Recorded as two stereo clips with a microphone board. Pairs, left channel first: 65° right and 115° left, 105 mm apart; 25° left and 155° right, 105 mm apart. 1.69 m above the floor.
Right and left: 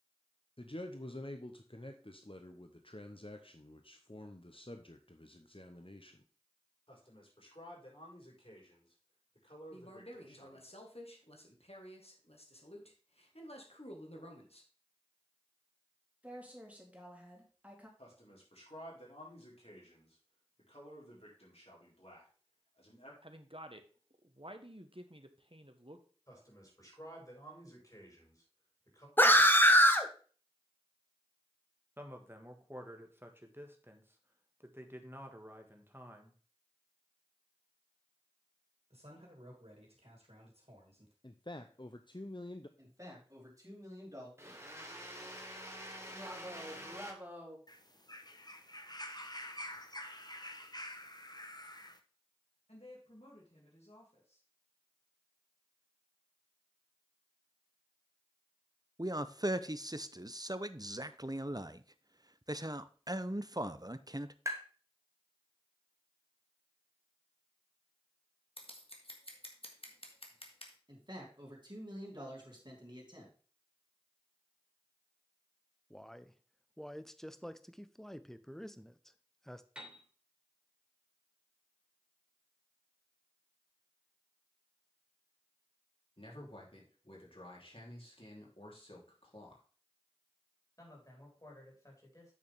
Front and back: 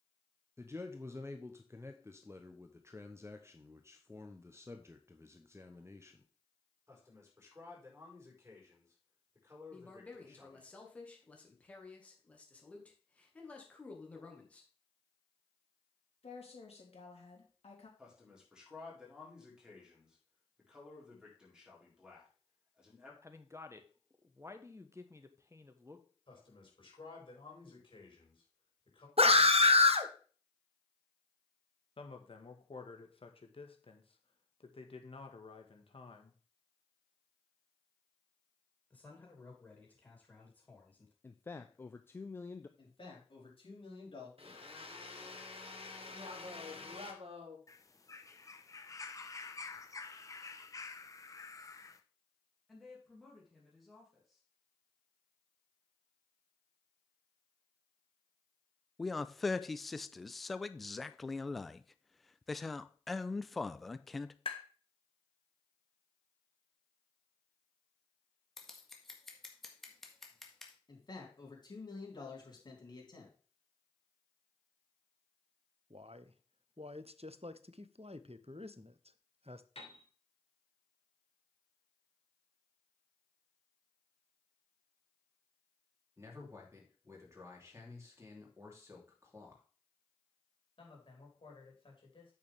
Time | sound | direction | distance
0.6 | a man speaking | 95° right | 0.8 m
6.9 | a man speaking | 90° right | 4.5 m
9.7 | a man speaking | 55° right | 1.8 m
16.2 | a woman speaking | 35° left | 3 m
18.0 | a man speaking | 75° right | 4.5 m
23.2 | a man speaking | 140° left | 1.2 m
26.3 | a man speaking | 15° right | 4.5 m
29.2 | a scream | 140° right | 1.3 m
32.0 | a man speaking | 45° left | 1.5 m
38.9 | a man speaking | 95° left | 2.5 m
41.2 | a man speaking | 40° right | 0.6 m
42.8 | a man speaking | 55° left | 4 m
44.4 | a blender | 175° left | 1.6 m
46.1 | a woman speaking | 175° right | 2.5 m
47.7 | a bird | 30° right | 0.9 m
52.7 | a woman speaking | 65° right | 2.5 m
59.0 | a man speaking | 110° left | 0.6 m
64.5 | tapping | 55° left | 1.2 m
68.6 | scissors | 65° right | 1.6 m
70.9 | a man speaking | 70° left | 4 m
75.9 | a man speaking | 155° right | 0.7 m
79.8 | a piano | 30° left | 3 m
86.2 | a man speaking | 95° right | 3 m
90.8 | a man speaking | 10° right | 4.5 m